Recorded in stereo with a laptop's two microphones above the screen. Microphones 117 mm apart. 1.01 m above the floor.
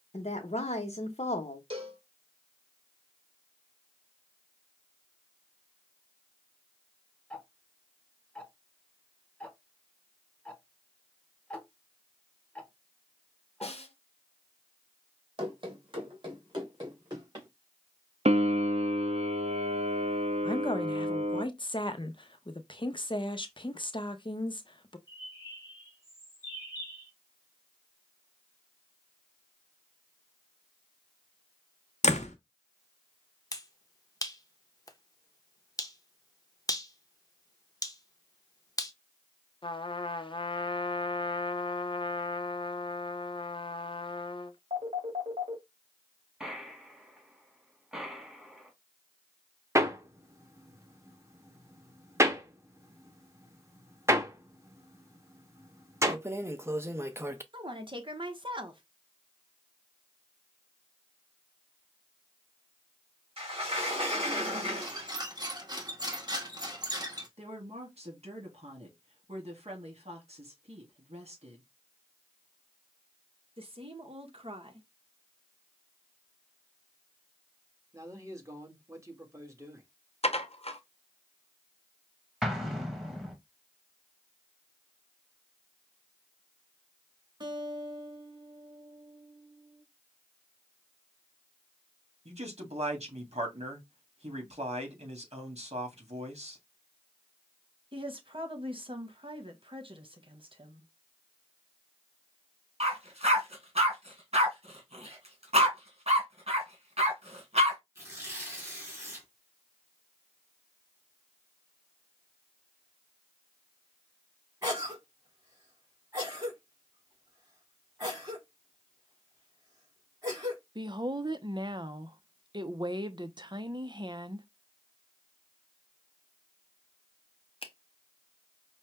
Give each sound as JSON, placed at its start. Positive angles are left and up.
{"t": 0.1, "sound": "a woman speaking", "side_deg": 70, "distance_m": 0.9}
{"t": 1.7, "sound": "a cowbell", "side_deg": -50, "distance_m": 1.5}
{"t": 7.3, "sound": "ticking", "side_deg": 10, "distance_m": 1.0}
{"t": 13.6, "sound": "a snare drum", "side_deg": 60, "distance_m": 1.0}
{"t": 15.4, "sound": "running footsteps", "side_deg": -45, "distance_m": 1.5}
{"t": 18.2, "sound": "a piano", "side_deg": -60, "distance_m": 0.6}
{"t": 20.4, "sound": "a woman speaking", "side_deg": 45, "distance_m": 0.6}
{"t": 25.1, "sound": "a bird", "side_deg": -25, "distance_m": 3.5}
{"t": 32.0, "sound": "a door slam", "side_deg": 75, "distance_m": 0.8}
{"t": 33.5, "sound": "a finger snap", "side_deg": 30, "distance_m": 0.8}
{"t": 39.6, "sound": "a trumpet", "side_deg": 45, "distance_m": 0.5}
{"t": 44.7, "sound": "a phone ringing", "side_deg": -60, "distance_m": 1.6}
{"t": 46.4, "sound": "a gunshot", "side_deg": -5, "distance_m": 1.6}
{"t": 49.8, "sound": "hammering", "side_deg": -25, "distance_m": 0.7}
{"t": 56.1, "sound": "keys jangling", "side_deg": -20, "distance_m": 0.5}
{"t": 57.5, "sound": "a woman speaking", "side_deg": -45, "distance_m": 1.0}
{"t": 63.4, "sound": "a sliding door", "side_deg": -50, "distance_m": 2.5}
{"t": 64.8, "sound": "a squeak", "side_deg": -35, "distance_m": 1.2}
{"t": 67.4, "sound": "a woman speaking", "side_deg": -60, "distance_m": 1.9}
{"t": 73.6, "sound": "a woman speaking", "side_deg": -50, "distance_m": 1.2}
{"t": 77.9, "sound": "a man speaking", "side_deg": -25, "distance_m": 1.6}
{"t": 80.2, "sound": "dishes clattering", "side_deg": 60, "distance_m": 0.8}
{"t": 82.4, "sound": "an explosion", "side_deg": -5, "distance_m": 1.5}
{"t": 87.4, "sound": "a guitar", "side_deg": -40, "distance_m": 1.3}
{"t": 92.2, "sound": "a man speaking", "side_deg": -60, "distance_m": 1.8}
{"t": 97.9, "sound": "a woman speaking", "side_deg": -50, "distance_m": 1.0}
{"t": 102.8, "sound": "a dog barking", "side_deg": -60, "distance_m": 2.0}
{"t": 108.0, "sound": "tearing paper", "side_deg": -25, "distance_m": 3.0}
{"t": 114.6, "sound": "a cough", "side_deg": -30, "distance_m": 3.0}
{"t": 120.8, "sound": "a woman speaking", "side_deg": -40, "distance_m": 0.6}
{"t": 127.6, "sound": "a finger snap", "side_deg": 55, "distance_m": 0.9}